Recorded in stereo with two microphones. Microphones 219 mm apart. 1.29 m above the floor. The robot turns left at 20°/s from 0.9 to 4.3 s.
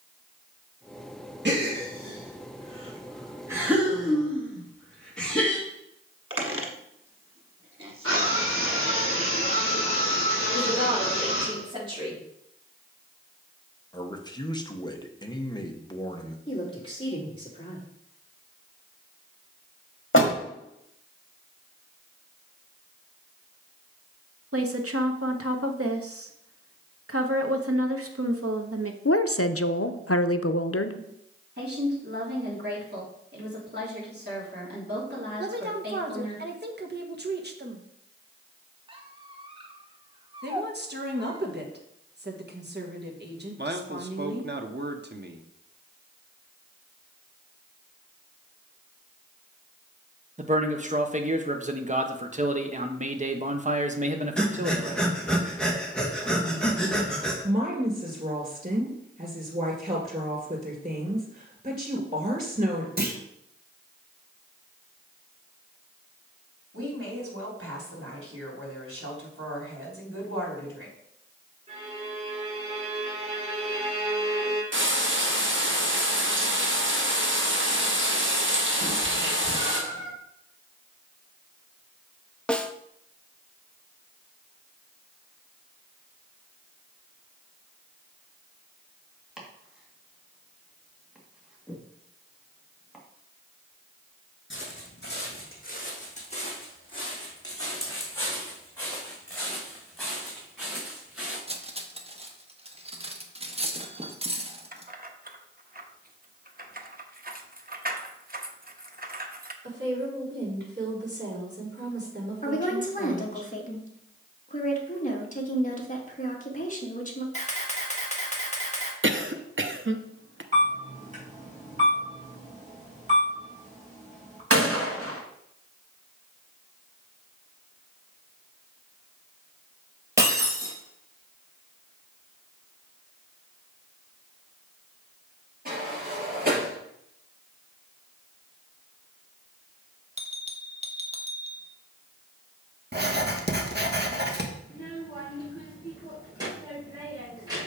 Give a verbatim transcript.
I refuse to wed any maid born in... He looked exceedingly surprised. Place a chop on top of this. Cover it with another spoonful of the mix. Where, said Joel, utterly bewildered. Patient, loving, and grateful. It was a pleasure to serve her, and both the lads were faithful. Let me down farther, and I think I'll be able to reach them. They want stirring up a bit, said the conservative agent. My uncle spoke not a word to me. The burning of straw figures representing gods of fertility on May Day bonfires may have been a fertility rite. Mind Missus Ralston, as his wife helped her off with her things, but you are snowed. We may as well pass the night here where there is shelter for our heads and good water to drink. A favourable wind filled the sails and promised them a fortune. Are we going to land, Uncle Phaeton? queried Bruno, taking note of that preoccupation which mo-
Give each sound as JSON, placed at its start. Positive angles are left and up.
{"t": 1.4, "sound": "a gasp", "side_deg": -50, "distance_m": 2.0}
{"t": 6.3, "sound": "a squeak", "side_deg": -25, "distance_m": 1.4}
{"t": 8.0, "sound": "a scream", "side_deg": -65, "distance_m": 2.5}
{"t": 10.5, "sound": "a woman speaking", "side_deg": -20, "distance_m": 4.0}
{"t": 13.9, "sound": "a man speaking", "side_deg": 20, "distance_m": 1.0}
{"t": 16.5, "sound": "a woman speaking", "side_deg": 20, "distance_m": 3.0}
{"t": 20.1, "sound": "a door slam", "side_deg": 65, "distance_m": 1.8}
{"t": 24.5, "sound": "a woman speaking", "side_deg": -90, "distance_m": 1.1}
{"t": 29.1, "sound": "a woman speaking", "side_deg": 85, "distance_m": 0.6}
{"t": 31.6, "sound": "a woman speaking", "side_deg": -45, "distance_m": 3.0}
{"t": 35.4, "sound": "a woman speaking", "side_deg": -50, "distance_m": 1.3}
{"t": 38.9, "sound": "a squeak", "side_deg": -25, "distance_m": 1.0}
{"t": 40.4, "sound": "a woman speaking", "side_deg": -50, "distance_m": 1.6}
{"t": 43.6, "sound": "a man speaking", "side_deg": -50, "distance_m": 0.9}
{"t": 50.4, "sound": "a man speaking", "side_deg": -35, "distance_m": 1.0}
{"t": 54.4, "sound": "breathing", "side_deg": 5, "distance_m": 1.6}
{"t": 57.4, "sound": "a woman speaking", "side_deg": -40, "distance_m": 1.9}
{"t": 63.0, "sound": "a clunk", "side_deg": -45, "distance_m": 1.3}
{"t": 66.7, "sound": "a woman speaking", "side_deg": -65, "distance_m": 3.5}
{"t": 71.7, "sound": "a violin", "side_deg": -30, "distance_m": 4.0}
{"t": 74.7, "sound": "frying", "side_deg": -60, "distance_m": 1.6}
{"t": 78.8, "sound": "a cat meowing", "side_deg": -30, "distance_m": 3.0}
{"t": 82.5, "sound": "a snare drum", "side_deg": 5, "distance_m": 0.6}
{"t": 89.4, "sound": "chopping", "side_deg": 0, "distance_m": 1.9}
{"t": 94.5, "sound": "footsteps", "side_deg": 55, "distance_m": 2.5}
{"t": 101.5, "sound": "cutlery clinking", "side_deg": -25, "distance_m": 1.0}
{"t": 104.7, "sound": "keys jangling", "side_deg": -40, "distance_m": 0.8}
{"t": 109.6, "sound": "a woman speaking", "side_deg": -50, "distance_m": 3.5}
{"t": 112.4, "sound": "a woman speaking", "side_deg": 35, "distance_m": 1.9}
{"t": 117.3, "sound": "a camera shutter", "side_deg": 30, "distance_m": 1.6}
{"t": 119.0, "sound": "a cough", "side_deg": -60, "distance_m": 0.8}
{"t": 120.5, "sound": "a camera shutter", "side_deg": -35, "distance_m": 4.0}
{"t": 124.5, "sound": "a gunshot", "side_deg": -85, "distance_m": 1.2}
{"t": 130.2, "sound": "breaking glass", "side_deg": -15, "distance_m": 3.0}
{"t": 135.7, "sound": "a sliding door", "side_deg": -40, "distance_m": 4.0}
{"t": 140.2, "sound": "a bell", "side_deg": -30, "distance_m": 1.0}
{"t": 142.9, "sound": "writing", "side_deg": -50, "distance_m": 1.1}
{"t": 144.6, "sound": "a child speaking", "side_deg": -15, "distance_m": 5.0}